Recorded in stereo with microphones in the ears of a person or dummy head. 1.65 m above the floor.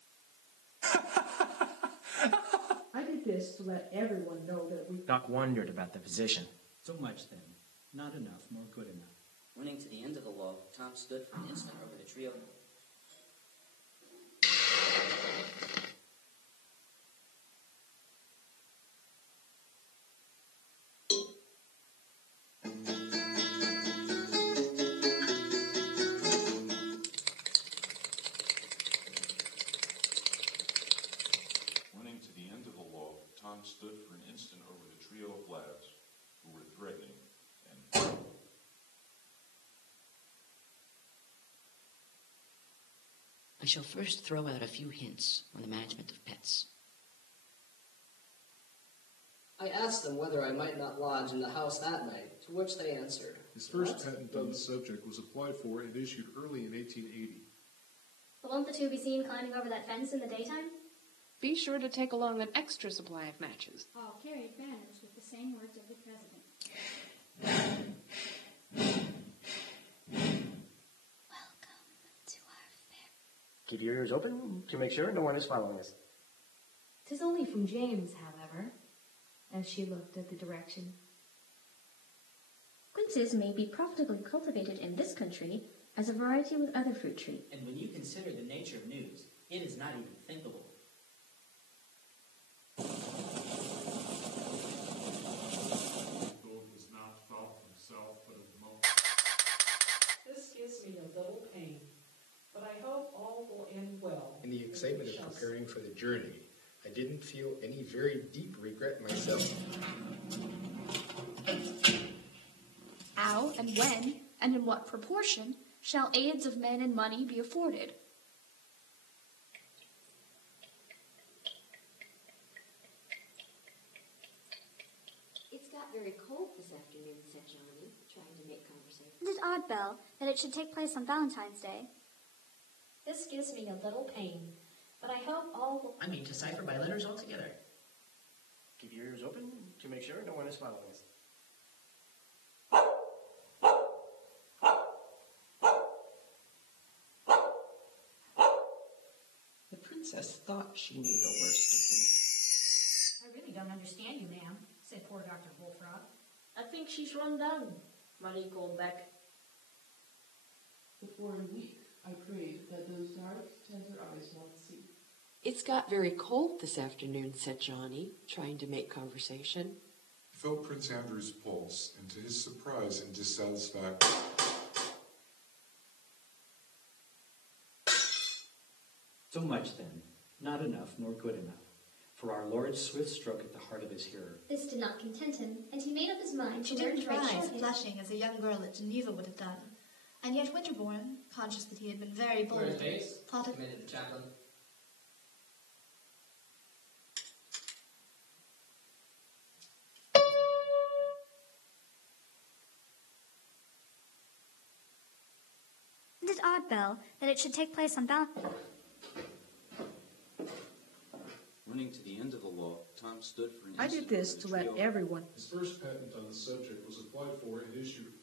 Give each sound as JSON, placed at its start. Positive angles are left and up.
{"t": 0.8, "sound": "laughter", "side_deg": -70, "distance_m": 0.7}
{"t": 2.9, "sound": "a woman speaking", "side_deg": -45, "distance_m": 2.5}
{"t": 5.1, "sound": "a man speaking", "side_deg": -55, "distance_m": 0.8}
{"t": 6.8, "sound": "a man speaking", "side_deg": -75, "distance_m": 1.4}
{"t": 9.6, "sound": "a man speaking", "side_deg": -40, "distance_m": 3.0}
{"t": 11.3, "sound": "a running tap", "side_deg": -65, "distance_m": 5.0}
{"t": 14.4, "sound": "a hiss", "side_deg": 55, "distance_m": 0.5}
{"t": 21.1, "sound": "a cowbell", "side_deg": 30, "distance_m": 0.6}
{"t": 22.6, "sound": "a guitar", "side_deg": -10, "distance_m": 4.5}
{"t": 27.0, "sound": "a finger snap", "side_deg": -30, "distance_m": 0.9}
{"t": 31.9, "sound": "a man speaking", "side_deg": 10, "distance_m": 7.0}
{"t": 37.9, "sound": "a thud", "side_deg": -40, "distance_m": 8.5}
{"t": 43.6, "sound": "a man speaking", "side_deg": 50, "distance_m": 0.8}
{"t": 49.6, "sound": "a man speaking", "side_deg": 25, "distance_m": 4.5}
{"t": 53.5, "sound": "a man speaking", "side_deg": 50, "distance_m": 1.1}
{"t": 58.4, "sound": "a woman speaking", "side_deg": -15, "distance_m": 5.0}
{"t": 61.4, "sound": "a woman speaking", "side_deg": -20, "distance_m": 0.5}
{"t": 63.9, "sound": "a woman speaking", "side_deg": 50, "distance_m": 2.5}
{"t": 66.6, "sound": "breathing", "side_deg": 50, "distance_m": 0.9}
{"t": 71.3, "sound": "whispering", "side_deg": 0, "distance_m": 0.5}
{"t": 73.7, "sound": "a man speaking", "side_deg": 20, "distance_m": 0.9}
{"t": 77.1, "sound": "a woman speaking", "side_deg": 0, "distance_m": 6.5}
{"t": 83.0, "sound": "a woman speaking", "side_deg": 85, "distance_m": 1.0}
{"t": 87.5, "sound": "a man speaking", "side_deg": -55, "distance_m": 7.0}
{"t": 92.8, "sound": "boiling", "side_deg": -30, "distance_m": 0.9}
{"t": 96.4, "sound": "a man speaking", "side_deg": -85, "distance_m": 8.0}
{"t": 98.8, "sound": "a camera shutter", "side_deg": -60, "distance_m": 0.5}
{"t": 100.2, "sound": "a woman speaking", "side_deg": -70, "distance_m": 5.0}
{"t": 104.4, "sound": "a man speaking", "side_deg": 80, "distance_m": 2.0}
{"t": 109.1, "sound": "keys jangling", "side_deg": -25, "distance_m": 1.3}
{"t": 113.2, "sound": "a woman speaking", "side_deg": -75, "distance_m": 1.2}
{"t": 119.5, "sound": "dripping", "side_deg": -65, "distance_m": 1.2}
{"t": 125.5, "sound": "a woman speaking", "side_deg": 30, "distance_m": 4.0}
{"t": 129.2, "sound": "a woman speaking", "side_deg": -15, "distance_m": 0.7}
{"t": 133.1, "sound": "a woman speaking", "side_deg": -35, "distance_m": 5.0}
{"t": 136.0, "sound": "a man speaking", "side_deg": 65, "distance_m": 3.5}
{"t": 138.8, "sound": "a man speaking", "side_deg": -50, "distance_m": 2.0}
{"t": 142.7, "sound": "a dog barking", "side_deg": -75, "distance_m": 4.5}
{"t": 149.7, "sound": "a woman speaking", "side_deg": 35, "distance_m": 1.8}
{"t": 151.0, "sound": "a chime", "side_deg": 55, "distance_m": 2.0}
{"t": 153.2, "sound": "a woman speaking", "side_deg": -35, "distance_m": 7.0}
{"t": 156.6, "sound": "a woman speaking", "side_deg": -65, "distance_m": 3.5}
{"t": 161.0, "sound": "a woman speaking", "side_deg": -50, "distance_m": 6.5}
{"t": 165.4, "sound": "a woman speaking", "side_deg": -35, "distance_m": 0.8}
{"t": 170.3, "sound": "a man speaking", "side_deg": -80, "distance_m": 3.5}
{"t": 174.0, "sound": "a clap", "side_deg": -80, "distance_m": 5.0}
{"t": 177.9, "sound": "breaking glass", "side_deg": 15, "distance_m": 7.5}
{"t": 179.3, "sound": "a man speaking", "side_deg": 0, "distance_m": 4.0}
{"t": 184.5, "sound": "a woman speaking", "side_deg": -60, "distance_m": 8.0}
{"t": 186.7, "sound": "a woman speaking", "side_deg": 85, "distance_m": 2.5}
{"t": 192.5, "sound": "a man speaking", "side_deg": -80, "distance_m": 3.5}
{"t": 197.2, "sound": "crushing", "side_deg": -25, "distance_m": 2.5}
{"t": 200.2, "sound": "a piano", "side_deg": 40, "distance_m": 0.9}
{"t": 206.2, "sound": "a woman speaking", "side_deg": 50, "distance_m": 0.5}
{"t": 208.4, "sound": "footsteps", "side_deg": -55, "distance_m": 5.5}
{"t": 211.7, "sound": "a man speaking", "side_deg": 75, "distance_m": 0.9}
{"t": 213.8, "sound": "a woman speaking", "side_deg": -55, "distance_m": 0.8}
{"t": 215.3, "sound": "a man speaking", "side_deg": -65, "distance_m": 5.0}